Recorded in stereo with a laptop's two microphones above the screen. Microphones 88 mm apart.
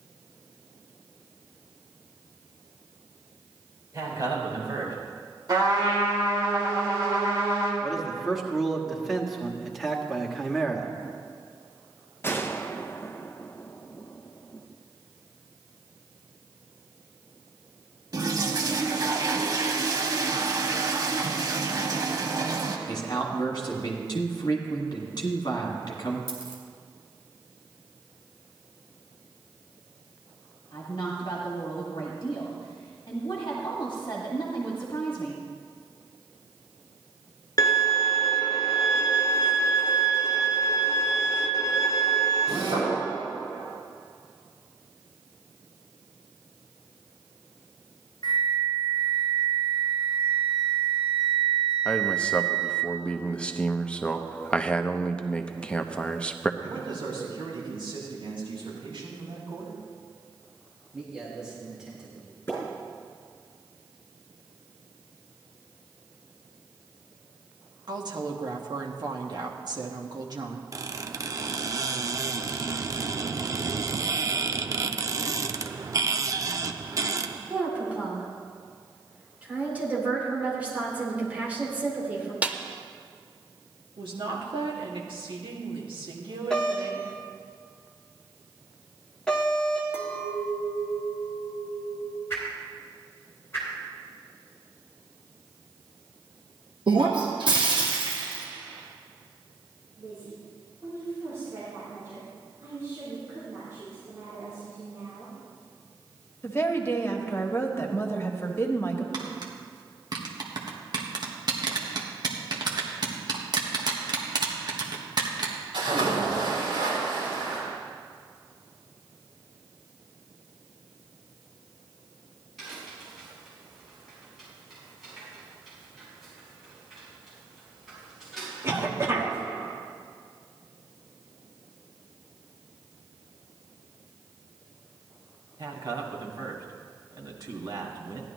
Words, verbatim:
Pat caught up with the verge. What is the first rule of defense when attacked by a chimera? These outbursts have been too frequent and too violent to come. I've knocked about the world a great deal, and would have almost said that nothing would surprise me. I had my supper before leaving the steamer, so I had only to make a campfire spread. What does our security consist against usurpation from that court? Meet yet listen attentively. I'll telegraph her and find out, said Uncle John. Poor Papa. Trying to divert her mother's thoughts into compassionate sympathy for... Was not that an exceedingly singular thing? Whoops! Lizzie, when you first read that letter, I am sure you could not choose the matter as you do now. The very day after I wrote that Mother had forbidden my go- Pat caught up with him first, and the two laughed with him.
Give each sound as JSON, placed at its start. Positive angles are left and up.
{"t": 3.9, "sound": "a man speaking", "side_deg": -45, "distance_m": 4.0}
{"t": 5.5, "sound": "a trumpet", "side_deg": -50, "distance_m": 2.5}
{"t": 7.8, "sound": "a man speaking", "side_deg": 0, "distance_m": 1.6}
{"t": 12.2, "sound": "a gunshot", "side_deg": 25, "distance_m": 0.7}
{"t": 18.1, "sound": "a toilet flushing", "side_deg": -45, "distance_m": 1.0}
{"t": 22.9, "sound": "a man speaking", "side_deg": 50, "distance_m": 1.7}
{"t": 26.3, "sound": "a dropped coin", "side_deg": 35, "distance_m": 2.0}
{"t": 30.7, "sound": "a woman speaking", "side_deg": 55, "distance_m": 1.5}
{"t": 37.6, "sound": "a violin", "side_deg": 45, "distance_m": 0.6}
{"t": 42.5, "sound": "a drill", "side_deg": -80, "distance_m": 5.0}
{"t": 48.2, "sound": "a flute", "side_deg": 60, "distance_m": 0.6}
{"t": 51.9, "sound": "a man speaking", "side_deg": 10, "distance_m": 0.7}
{"t": 56.6, "sound": "a man speaking", "side_deg": -70, "distance_m": 4.0}
{"t": 60.9, "sound": "a man speaking", "side_deg": -10, "distance_m": 1.6}
{"t": 62.5, "sound": "a splash", "side_deg": 25, "distance_m": 4.5}
{"t": 67.9, "sound": "a woman speaking", "side_deg": -50, "distance_m": 1.3}
{"t": 70.7, "sound": "a squeak", "side_deg": -40, "distance_m": 0.5}
{"t": 77.5, "sound": "a woman speaking", "side_deg": -20, "distance_m": 2.5}
{"t": 82.4, "sound": "a snare drum", "side_deg": -15, "distance_m": 0.6}
{"t": 84.0, "sound": "a woman speaking", "side_deg": -70, "distance_m": 2.0}
{"t": 86.5, "sound": "a doorbell", "side_deg": 5, "distance_m": 1.3}
{"t": 89.9, "sound": "a clink", "side_deg": 25, "distance_m": 1.2}
{"t": 92.3, "sound": "a whoosh", "side_deg": 25, "distance_m": 2.5}
{"t": 96.9, "sound": "breaking glass", "side_deg": -70, "distance_m": 3.0}
{"t": 100.0, "sound": "a woman speaking", "side_deg": -35, "distance_m": 3.0}
{"t": 106.4, "sound": "a woman speaking", "side_deg": 25, "distance_m": 1.5}
{"t": 109.1, "sound": "tapping", "side_deg": -50, "distance_m": 1.2}
{"t": 115.7, "sound": "a splash", "side_deg": -70, "distance_m": 4.5}
{"t": 122.6, "sound": "a crack", "side_deg": 0, "distance_m": 5.0}
{"t": 128.6, "sound": "a cough", "side_deg": -30, "distance_m": 1.4}
{"t": 135.6, "sound": "a man speaking", "side_deg": -50, "distance_m": 2.0}